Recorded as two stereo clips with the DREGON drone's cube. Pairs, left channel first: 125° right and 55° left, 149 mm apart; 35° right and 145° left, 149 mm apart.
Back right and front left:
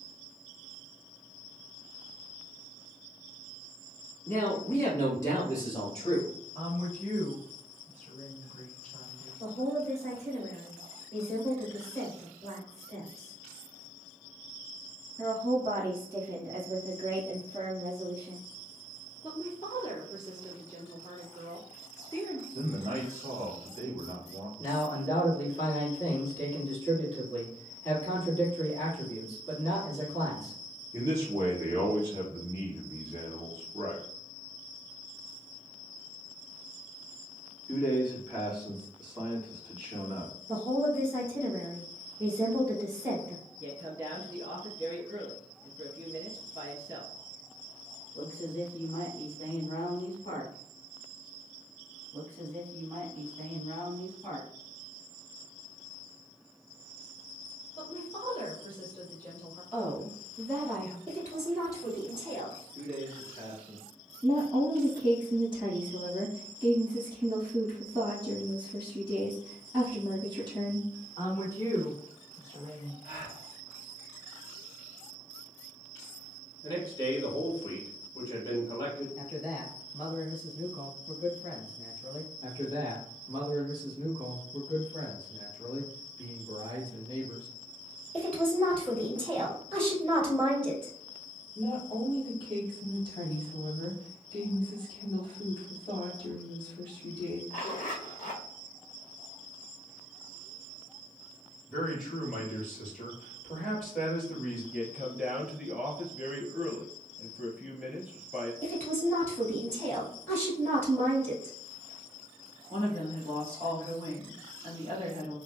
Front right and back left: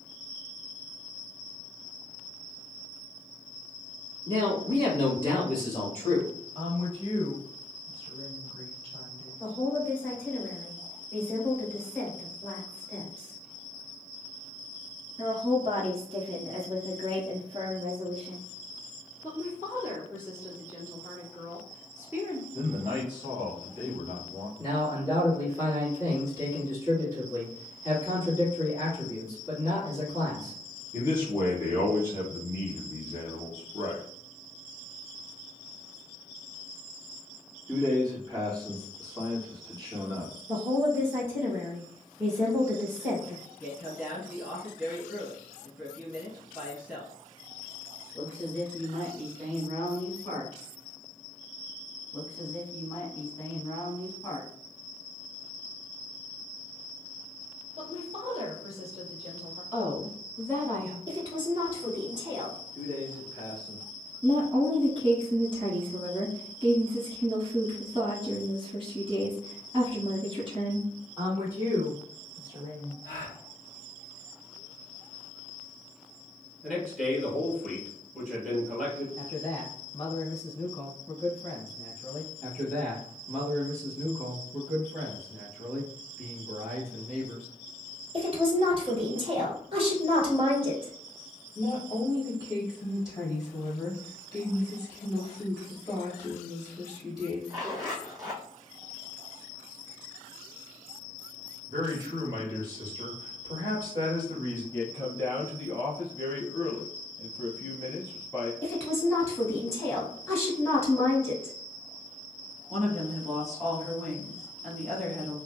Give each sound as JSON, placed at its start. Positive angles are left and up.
{"t": 4.3, "sound": "a man speaking", "azimuth_deg": 165, "distance_m": 1.6}
{"t": 6.5, "sound": "a woman speaking", "azimuth_deg": 155, "distance_m": 1.9}
{"t": 9.4, "sound": "a woman speaking", "azimuth_deg": -100, "distance_m": 1.5}
{"t": 15.2, "sound": "a woman speaking", "azimuth_deg": 120, "distance_m": 1.6}
{"t": 19.2, "sound": "a woman speaking", "azimuth_deg": -155, "distance_m": 1.3}
{"t": 22.5, "sound": "a man speaking", "azimuth_deg": -170, "distance_m": 1.7}
{"t": 24.6, "sound": "a man speaking", "azimuth_deg": -175, "distance_m": 1.7}
{"t": 30.9, "sound": "a man speaking", "azimuth_deg": 100, "distance_m": 1.4}
{"t": 37.7, "sound": "a man speaking", "azimuth_deg": 135, "distance_m": 1.9}
{"t": 40.5, "sound": "a woman speaking", "azimuth_deg": 90, "distance_m": 1.7}
{"t": 43.6, "sound": "a man speaking", "azimuth_deg": 75, "distance_m": 1.6}
{"t": 48.1, "sound": "a man speaking", "azimuth_deg": -115, "distance_m": 1.3}
{"t": 52.1, "sound": "a man speaking", "azimuth_deg": -75, "distance_m": 1.4}
{"t": 57.8, "sound": "a woman speaking", "azimuth_deg": 155, "distance_m": 1.7}
{"t": 59.7, "sound": "a woman speaking", "azimuth_deg": -60, "distance_m": 1.2}
{"t": 61.1, "sound": "a woman speaking", "azimuth_deg": -175, "distance_m": 1.9}
{"t": 62.8, "sound": "a man speaking", "azimuth_deg": 135, "distance_m": 1.1}
{"t": 64.2, "sound": "a woman speaking", "azimuth_deg": 120, "distance_m": 1.5}
{"t": 71.2, "sound": "a woman speaking", "azimuth_deg": 175, "distance_m": 1.8}
{"t": 73.0, "sound": "a gasp", "azimuth_deg": 120, "distance_m": 1.2}
{"t": 76.6, "sound": "a man speaking", "azimuth_deg": -125, "distance_m": 1.7}
{"t": 79.2, "sound": "a man speaking", "azimuth_deg": -30, "distance_m": 1.1}
{"t": 82.4, "sound": "a man speaking", "azimuth_deg": -115, "distance_m": 1.9}
{"t": 88.1, "sound": "a woman speaking", "azimuth_deg": 155, "distance_m": 1.8}
{"t": 91.5, "sound": "a woman speaking", "azimuth_deg": -85, "distance_m": 1.3}
{"t": 97.5, "sound": "a zipper", "azimuth_deg": -150, "distance_m": 1.0}
{"t": 101.7, "sound": "a man speaking", "azimuth_deg": 145, "distance_m": 1.6}
{"t": 104.7, "sound": "a man speaking", "azimuth_deg": -25, "distance_m": 1.1}
{"t": 108.6, "sound": "a woman speaking", "azimuth_deg": -75, "distance_m": 1.3}
{"t": 112.7, "sound": "a woman speaking", "azimuth_deg": -125, "distance_m": 1.5}